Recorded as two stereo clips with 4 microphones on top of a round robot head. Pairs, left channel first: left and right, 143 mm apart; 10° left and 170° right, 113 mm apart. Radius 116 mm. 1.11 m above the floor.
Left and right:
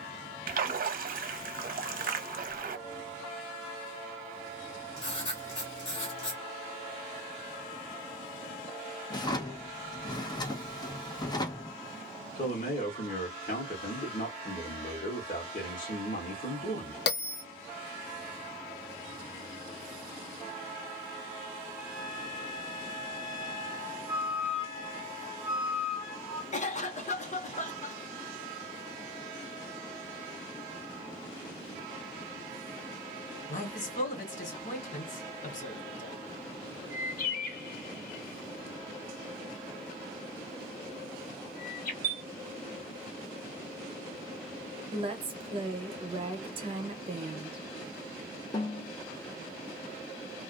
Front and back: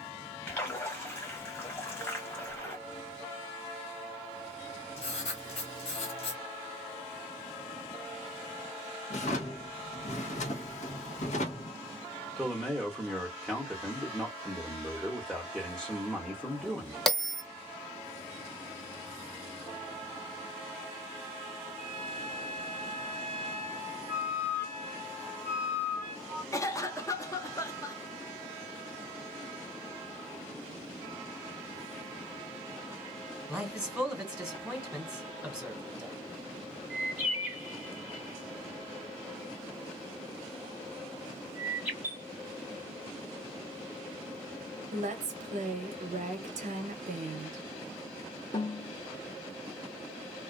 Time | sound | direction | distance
0.5 | a splash | 65° right | 0.7 m
5.0 | writing | 40° left | 1.7 m
9.1 | a drawer | 25° left | 0.9 m
12.4 | a man speaking | 100° left | 1.0 m
17.1 | a bell | 100° left | 0.6 m
21.8 | a flute | 70° left | 0.9 m
26.5 | a cough | 70° left | 1.1 m
33.5 | a man speaking | 110° left | 1.4 m
36.9 | a bird | 115° left | 1.1 m
42.0 | a chime | 90° right | 0.7 m
44.9 | a woman speaking | 150° right | 0.7 m
48.5 | a snare drum | 40° left | 0.8 m